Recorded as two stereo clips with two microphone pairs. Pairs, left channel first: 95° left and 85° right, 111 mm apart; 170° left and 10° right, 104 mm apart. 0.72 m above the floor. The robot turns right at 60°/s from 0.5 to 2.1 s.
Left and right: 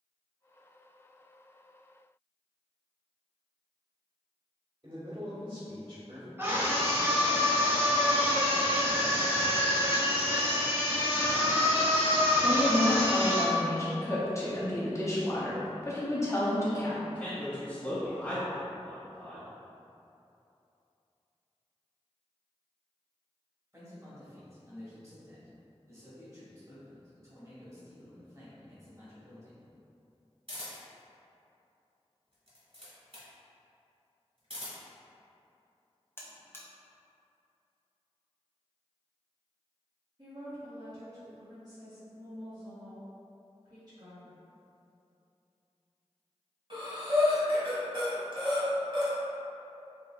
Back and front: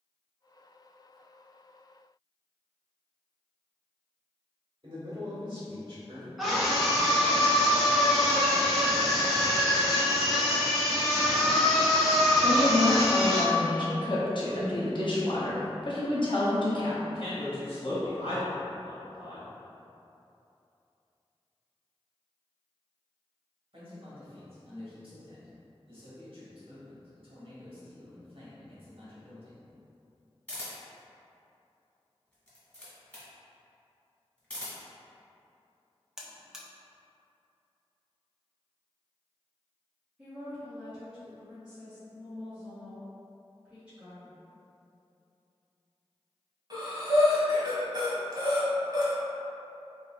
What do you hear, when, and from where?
4.8 s a man speaking: 40° right, 1.9 m
6.4 s a scream: 95° right, 0.6 m
12.4 s a woman speaking: 155° left, 1.0 m
17.1 s a man speaking: 165° left, 1.4 m
23.7 s a man speaking: 25° right, 1.6 m
30.5 s a camera shutter: 110° right, 1.5 m
36.2 s a buzzer: 65° left, 0.5 m
40.2 s a woman speaking: 80° right, 1.0 m
46.7 s breathing: 55° right, 1.0 m